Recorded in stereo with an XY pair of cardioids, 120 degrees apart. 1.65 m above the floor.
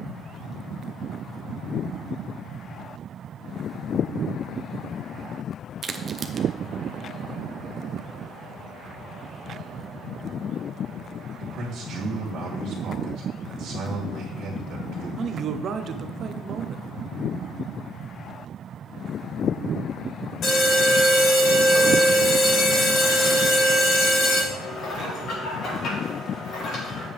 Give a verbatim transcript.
Prince drew them out of his pocket and silently handed them to him. Honey, you arrived at the right moment.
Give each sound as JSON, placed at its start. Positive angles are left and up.
{"t": 5.8, "sound": "a crack", "azimuth_deg": -35, "distance_m": 0.7}
{"t": 11.4, "sound": "a man speaking", "azimuth_deg": -60, "distance_m": 2.0}
{"t": 15.2, "sound": "a man speaking", "azimuth_deg": -50, "distance_m": 0.8}
{"t": 20.4, "sound": "an alarm", "azimuth_deg": 65, "distance_m": 4.5}
{"t": 24.5, "sound": "dishes clattering", "azimuth_deg": 60, "distance_m": 4.0}